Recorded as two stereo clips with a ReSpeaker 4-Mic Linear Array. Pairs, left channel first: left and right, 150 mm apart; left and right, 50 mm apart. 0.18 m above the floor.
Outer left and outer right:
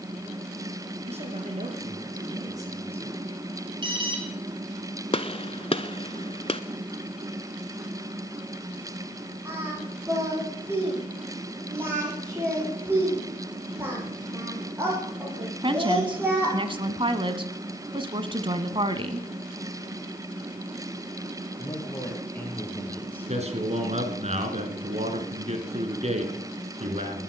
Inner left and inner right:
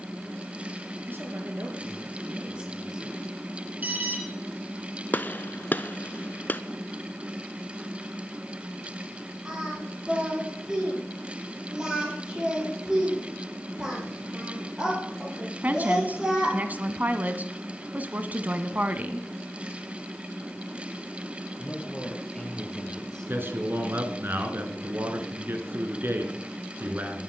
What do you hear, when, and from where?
1.1 s a man speaking: 45° right (ahead or behind), 4.5 m; by 3.2 s 10° right (ahead or behind), 4.5 m
3.8 s an alarm: 30° right (ahead or behind), 3 m
5.1 s a gunshot: 40° left (ahead or behind), 0.7 m
9.4 s singing: 15° right (ahead or behind), 7 m
15.6 s a woman speaking: 35° right (ahead or behind), 1.2 m
21.6 s a man speaking: 15° left (ahead or behind), 3.5 m
23.3 s a man speaking: 50° right (ahead or behind), 3 m